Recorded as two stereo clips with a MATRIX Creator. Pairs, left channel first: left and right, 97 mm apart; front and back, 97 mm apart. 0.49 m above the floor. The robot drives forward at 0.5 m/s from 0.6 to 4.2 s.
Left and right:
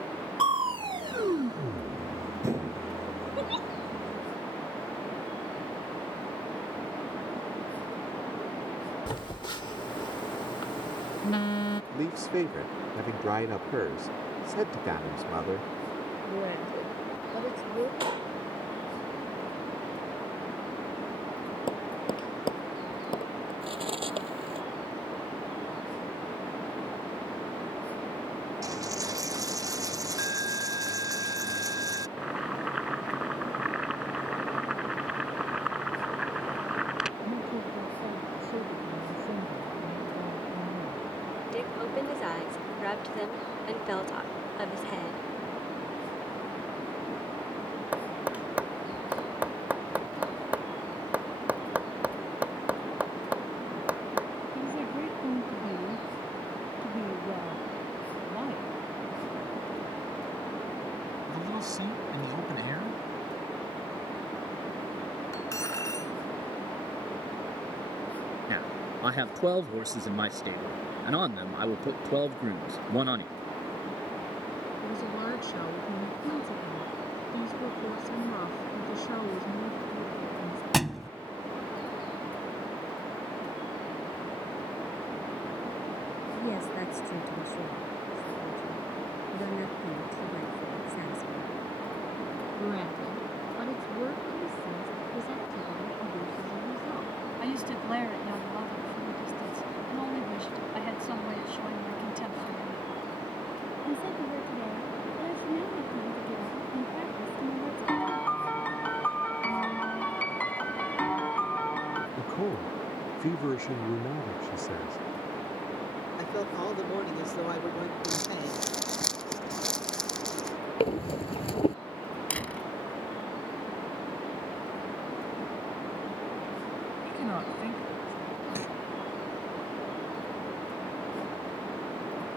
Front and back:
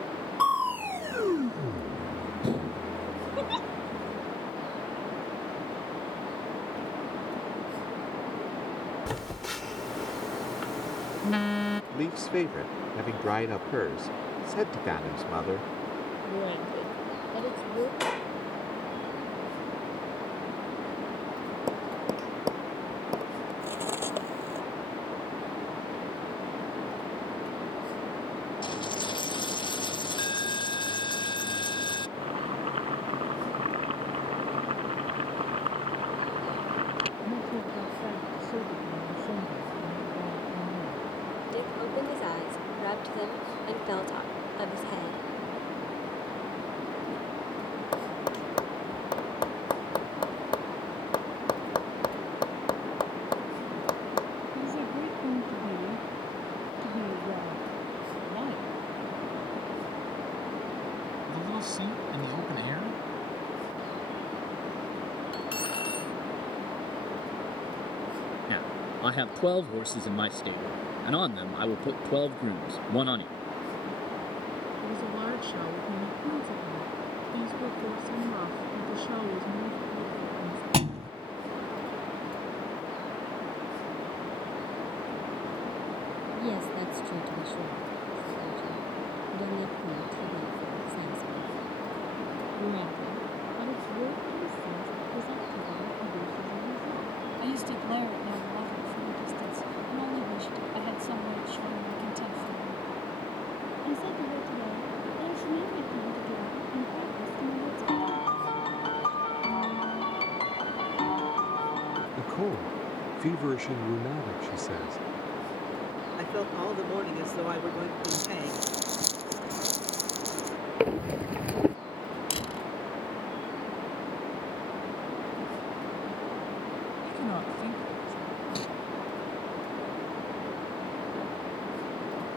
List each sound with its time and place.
0.4 s crushing: 105° right; by 2.8 s 150° right
3.4 s a giggle: 95° right
9.1 s a phone buzzing: 85° left
11.9 s a man speaking: 75° right
16.2 s a woman speaking: 30° right
18.0 s a gunshot: 95° right
21.7 s tapping: 125° left
23.6 s cutlery clinking: 115° right
28.6 s a dropped coin: 35° right
32.2 s boiling: 175° right
37.2 s a woman speaking: 90° right
41.5 s a woman speaking: 10° left
47.9 s tapping: 20° right
54.5 s a woman speaking: 165° right
61.3 s a man speaking: 140° right
65.3 s cutlery clinking: 30° left
68.5 s a man speaking: 40° right
74.8 s a woman speaking: 140° left
80.7 s a thud: straight behind
86.3 s a woman speaking: 155° left
92.5 s a woman speaking: 175° right
97.4 s a woman speaking: 170° right
103.8 s a woman speaking: 20° right
107.9 s a piano: 15° left
112.2 s a man speaking: 95° left
116.2 s a man speaking: 120° left
118.0 s crumpling: 175° left
120.8 s breathing: 105° left
122.3 s a door slam: 15° left
127.0 s a woman speaking: 20° right
128.6 s crumpling: 25° right